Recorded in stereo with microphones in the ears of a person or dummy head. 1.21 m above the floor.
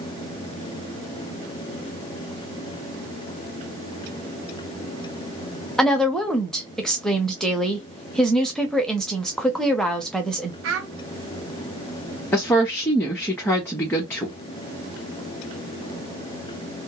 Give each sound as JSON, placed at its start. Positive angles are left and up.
{"t": 5.8, "sound": "a woman speaking", "side_deg": -5, "distance_m": 0.5}
{"t": 10.6, "sound": "a child speaking", "side_deg": -70, "distance_m": 0.7}
{"t": 12.3, "sound": "a woman speaking", "side_deg": 15, "distance_m": 0.6}